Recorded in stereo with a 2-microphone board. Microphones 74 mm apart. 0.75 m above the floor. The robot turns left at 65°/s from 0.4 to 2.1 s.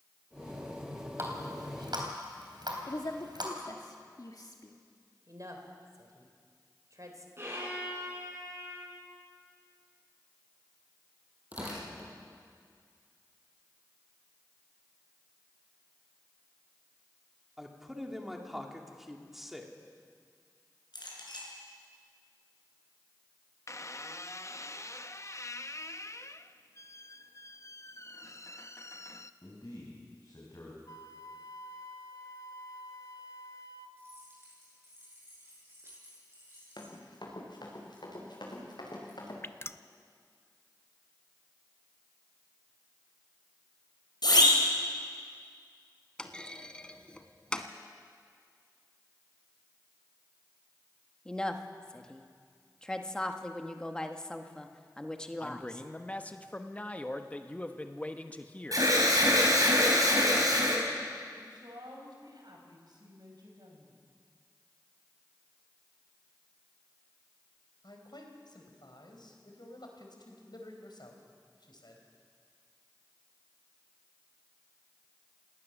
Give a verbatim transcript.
It is of the princess you speak. Enough, said he. Tread still. I put it in my pocket to keep it safe. Indeed, said Turtle. Enough, said he. Tread softly when you go by the sofa on which he lies. I'm bringing the message from Njord that you have been waiting to hear. I shall always be happy to see Major Duncan. I quite sympathize with your reluctance to deliver it yourself, she said.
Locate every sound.
1.2 s a running tap: 35° right (ahead or behind), 3.5 m; by 3.5 s 80° right, 3.5 m
2.9 s a woman speaking: 60° left (ahead or behind), 1.9 m
5.3 s a woman speaking: 50° right (ahead or behind), 3.5 m
7.4 s a violin: 35° right (ahead or behind), 7.5 m
11.5 s tearing paper: 20° right (ahead or behind), 7 m
17.6 s a man speaking: 5° right (ahead or behind), 2 m
20.9 s a clink: 90° left, 5.5 m
23.7 s a squeak: 40° left (ahead or behind), 0.6 m
29.4 s a man speaking: 55° left (ahead or behind), 4.5 m
30.9 s a flute: 60° left (ahead or behind), 1.3 m
34.0 s keys jangling: 35° right (ahead or behind), 8 m
36.8 s running footsteps: 80° left, 5 m; by 39.3 s 75° left (ahead or behind), 8 m
39.4 s dripping: 35° left (ahead or behind), 0.5 m
44.2 s a siren: 75° left (ahead or behind), 4 m
46.2 s a clunk: 15° left (ahead or behind), 1.2 m
51.2 s a woman speaking: 10° left (ahead or behind), 1.3 m
55.4 s a man speaking: 20° left (ahead or behind), 1.1 m
58.7 s an alarm: 55° right (ahead or behind), 5 m
61.3 s a woman speaking: 70° right (ahead or behind), 5 m
67.8 s a man speaking: 80° left, 4 m